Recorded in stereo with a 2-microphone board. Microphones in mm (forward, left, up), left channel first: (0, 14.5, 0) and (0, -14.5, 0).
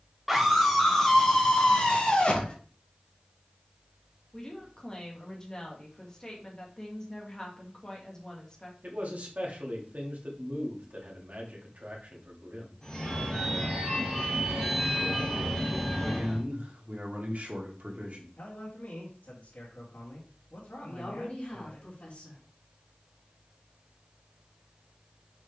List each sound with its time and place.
0.3 s a scream: 5° right (ahead or behind), 2.5 m; by 2.5 s 45° left (ahead or behind), 2.5 m
4.3 s a woman speaking: 20° left (ahead or behind), 2.0 m
8.8 s a man speaking: 65° right (ahead or behind), 2 m
12.8 s a phone ringing: 20° left (ahead or behind), 2.5 m
16.0 s a man speaking: 55° right (ahead or behind), 2.0 m
18.4 s a man speaking: 80° left, 2.5 m
20.8 s a woman speaking: 45° left (ahead or behind), 4 m